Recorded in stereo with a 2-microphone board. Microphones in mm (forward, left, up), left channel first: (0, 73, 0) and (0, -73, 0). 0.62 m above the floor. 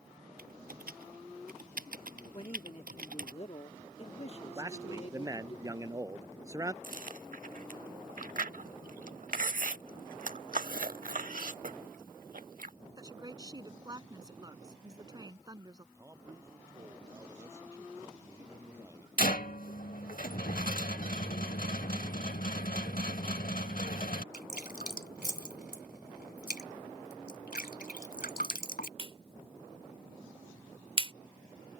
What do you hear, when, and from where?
0.4 s typing on a keyboard: 85° right
2.3 s a man speaking: 45° left (ahead or behind)
4.6 s a man speaking: 20° right (ahead or behind)
6.8 s chewing: 65° right (ahead or behind)
13.0 s a woman speaking: 25° right (ahead or behind)
15.9 s a man speaking: 20° right (ahead or behind)
19.2 s a rattle: 75° left (ahead or behind)
24.3 s dripping: 80° left
29.0 s a clap: 40° right (ahead or behind)